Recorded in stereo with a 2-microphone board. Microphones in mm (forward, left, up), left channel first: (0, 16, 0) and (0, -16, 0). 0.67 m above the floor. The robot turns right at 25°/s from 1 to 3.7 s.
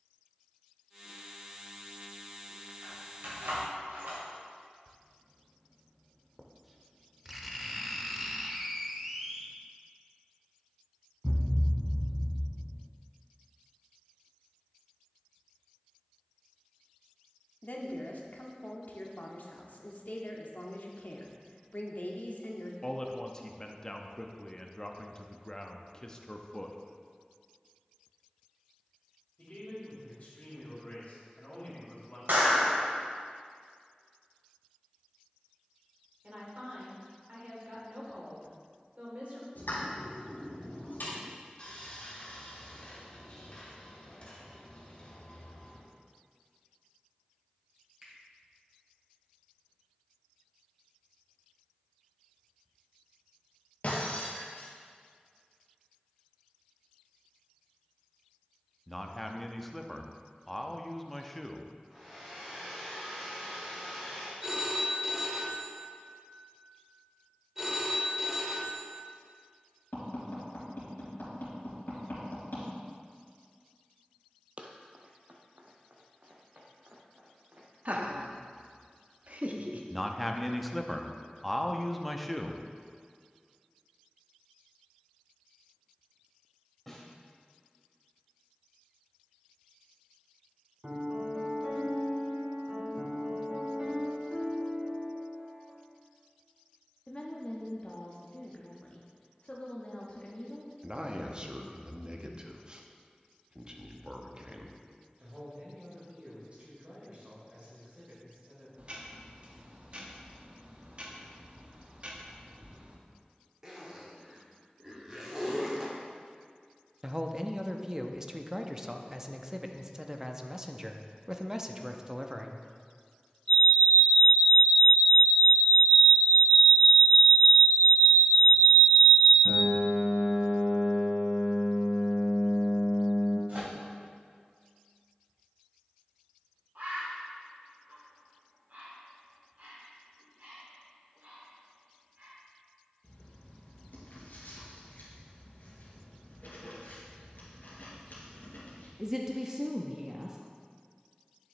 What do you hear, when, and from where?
2.8 s keys jangling: 60° right (ahead or behind), 2.5 m; by 4.2 s 80° right, 2.5 m
4.9 s writing: 5° right (ahead or behind), 0.9 m
11.2 s a thud: 65° right (ahead or behind), 1.3 m
17.6 s a woman speaking: 65° left (ahead or behind), 1.1 m
22.8 s a man speaking: 25° left (ahead or behind), 0.6 m
29.4 s a man speaking: 50° left (ahead or behind), 2.5 m
32.3 s a clap: 80° right, 2.5 m
36.2 s a woman speaking: 50° right (ahead or behind), 2.5 m
39.5 s a pop: 80° left, 3 m
41.6 s sawing: 30° left (ahead or behind), 2 m
48.0 s a finger snap: 25° right (ahead or behind), 3 m
53.8 s breaking glass: 45° left (ahead or behind), 2 m
58.9 s a man speaking: 5° left (ahead or behind), 0.6 m
61.9 s a hair dryer: 10° right (ahead or behind), 3.5 m
64.4 s a phone ringing: 10° right (ahead or behind), 1.2 m
69.9 s tapping: 85° left, 3 m
74.6 s running footsteps: 45° right (ahead or behind), 0.8 m; by 77.7 s 65° right (ahead or behind), 3.5 m
77.8 s laughter: 50° right (ahead or behind), 0.7 m
79.9 s a man speaking: centre (ahead or behind), 0.5 m
86.9 s a snare drum: 5° left (ahead or behind), 1.4 m
90.8 s a piano: 40° right (ahead or behind), 1.6 m
97.1 s a woman speaking: 40° left (ahead or behind), 1.0 m
100.8 s a man speaking: 25° right (ahead or behind), 0.7 m
105.2 s a man speaking: 40° right (ahead or behind), 3.5 m
108.8 s ticking: 40° right (ahead or behind), 1.0 m
113.6 s a zipper: 20° right (ahead or behind), 1.5 m
117.0 s a man speaking: 15° right (ahead or behind), 0.5 m
123.5 s a fire alarm: 40° left (ahead or behind), 2 m
129.4 s a piano: 10° left (ahead or behind), 3 m
133.5 s a microwave: 60° right (ahead or behind), 3 m
136.8 s a bird: 55° right (ahead or behind), 2.0 m
143.0 s writing: 70° left (ahead or behind), 2.5 m
149.0 s a woman speaking: 15° right (ahead or behind), 0.6 m